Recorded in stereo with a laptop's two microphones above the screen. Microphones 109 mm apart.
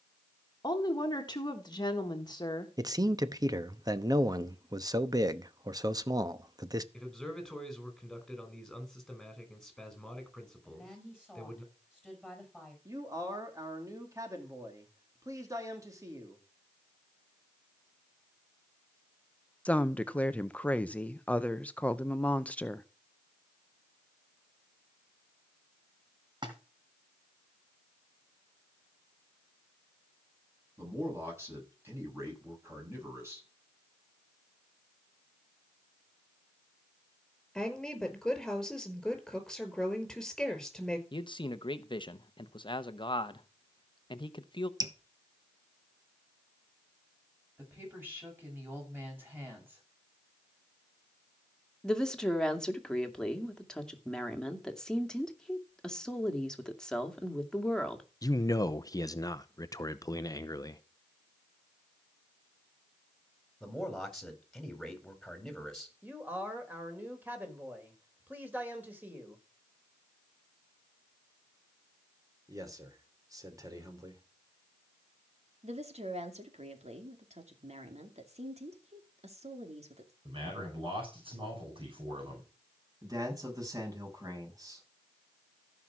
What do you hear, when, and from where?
0.6 s a woman speaking: 40° left (ahead or behind), 1.6 m
2.8 s a man speaking: 35° right (ahead or behind), 1.0 m
6.9 s a man speaking: centre (ahead or behind), 5 m
10.6 s a woman speaking: 5° right (ahead or behind), 6 m
12.8 s a man speaking: 30° right (ahead or behind), 2.5 m
19.6 s a woman speaking: 15° left (ahead or behind), 0.6 m
26.4 s a splash: 45° right (ahead or behind), 2.0 m
30.8 s a man speaking: 25° right (ahead or behind), 7.5 m
37.5 s a woman speaking: 5° left (ahead or behind), 5 m
41.1 s a man speaking: 50° left (ahead or behind), 0.8 m
44.8 s dripping: 40° right (ahead or behind), 1.1 m
47.6 s a woman speaking: 20° right (ahead or behind), 8 m
51.8 s a woman speaking: 5° left (ahead or behind), 2.5 m
58.2 s a man speaking: 35° left (ahead or behind), 0.7 m
63.6 s a man speaking: centre (ahead or behind), 4 m
66.0 s a man speaking: 15° right (ahead or behind), 3.5 m
72.5 s a man speaking: 35° right (ahead or behind), 3.5 m
75.6 s a woman speaking: 80° right, 2.5 m
80.2 s a man speaking: 50° right (ahead or behind), 6 m
83.0 s a man speaking: 35° right (ahead or behind), 6.5 m